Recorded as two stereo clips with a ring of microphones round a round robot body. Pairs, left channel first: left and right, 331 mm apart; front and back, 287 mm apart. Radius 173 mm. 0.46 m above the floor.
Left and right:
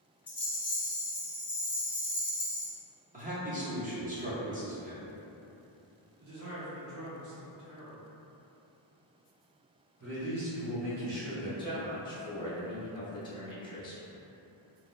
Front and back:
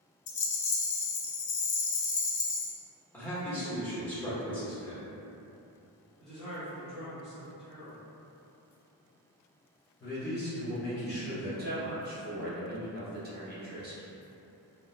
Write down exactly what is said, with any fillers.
A happy solution struck Missus Penn. The desire for the drug is not terrible. But at least we will make you sure that too much for it and of the terror interest.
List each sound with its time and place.
0.3 s a rattle: 5° left, 0.6 m
3.1 s a man speaking: 75° right, 1.0 m
6.2 s a man speaking: 90° right, 0.9 m
10.0 s a man speaking: 55° right, 2.0 m
11.6 s a man speaking: 155° left, 0.9 m